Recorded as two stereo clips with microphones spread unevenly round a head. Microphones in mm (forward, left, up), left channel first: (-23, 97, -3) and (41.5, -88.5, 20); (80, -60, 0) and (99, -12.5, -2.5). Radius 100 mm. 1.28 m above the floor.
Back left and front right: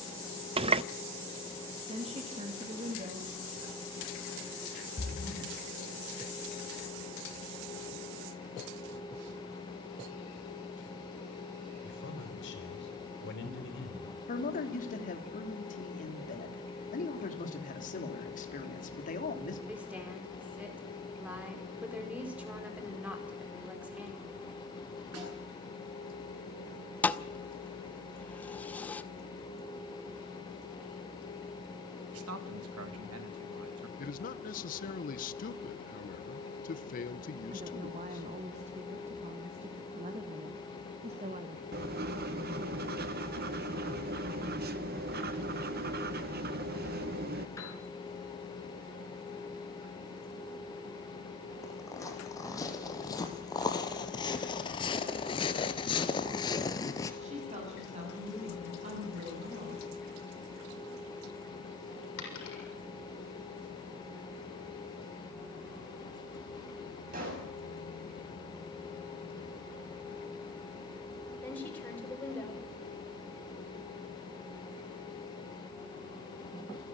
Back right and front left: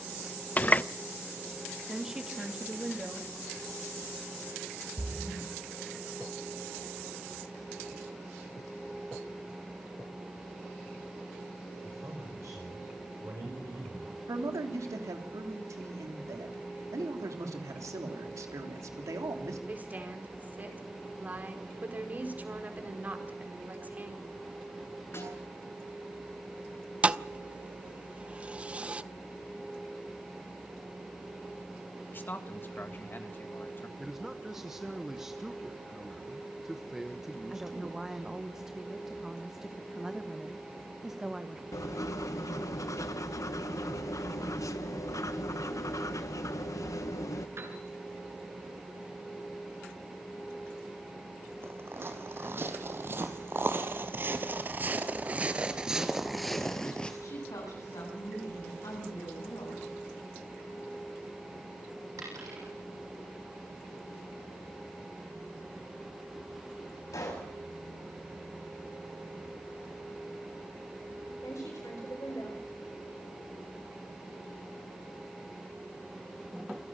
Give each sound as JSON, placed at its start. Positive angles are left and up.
{"t": 0.6, "sound": "a running tap", "azimuth_deg": -85, "distance_m": 0.6}
{"t": 1.9, "sound": "a woman speaking", "azimuth_deg": -10, "distance_m": 2.5}
{"t": 5.0, "sound": "a splash", "azimuth_deg": 40, "distance_m": 5.0}
{"t": 11.8, "sound": "a man speaking", "azimuth_deg": 140, "distance_m": 4.5}
{"t": 14.3, "sound": "a man speaking", "azimuth_deg": 60, "distance_m": 3.0}
{"t": 19.7, "sound": "a woman speaking", "azimuth_deg": 15, "distance_m": 4.5}
{"t": 25.1, "sound": "a snare drum", "azimuth_deg": -80, "distance_m": 9.0}
{"t": 27.0, "sound": "a thud", "azimuth_deg": 25, "distance_m": 0.7}
{"t": 32.1, "sound": "a man speaking", "azimuth_deg": -65, "distance_m": 2.0}
{"t": 34.0, "sound": "a man speaking", "azimuth_deg": 155, "distance_m": 1.0}
{"t": 37.5, "sound": "a woman speaking", "azimuth_deg": -15, "distance_m": 1.3}
{"t": 41.7, "sound": "writing", "azimuth_deg": -115, "distance_m": 1.0}
{"t": 47.6, "sound": "a piano", "azimuth_deg": 35, "distance_m": 6.5}
{"t": 51.6, "sound": "footsteps", "azimuth_deg": 35, "distance_m": 3.5}
{"t": 57.2, "sound": "a woman speaking", "azimuth_deg": -125, "distance_m": 8.5}
{"t": 62.2, "sound": "a dropped coin", "azimuth_deg": 105, "distance_m": 6.5}
{"t": 67.1, "sound": "a pop", "azimuth_deg": -115, "distance_m": 7.0}
{"t": 71.4, "sound": "a woman speaking", "azimuth_deg": -170, "distance_m": 4.0}